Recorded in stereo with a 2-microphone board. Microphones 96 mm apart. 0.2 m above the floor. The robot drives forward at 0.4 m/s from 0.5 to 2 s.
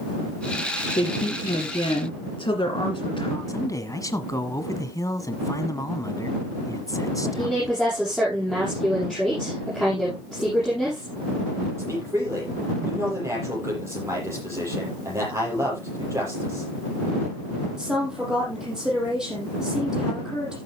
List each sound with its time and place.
0.9 s a woman speaking: 55° left (ahead or behind), 2.5 m
3.5 s a man speaking: 35° left (ahead or behind), 1.4 m
7.2 s a woman speaking: centre (ahead or behind), 7.5 m
11.8 s a man speaking: 30° right (ahead or behind), 7.5 m
17.8 s a woman speaking: 5° right (ahead or behind), 7.5 m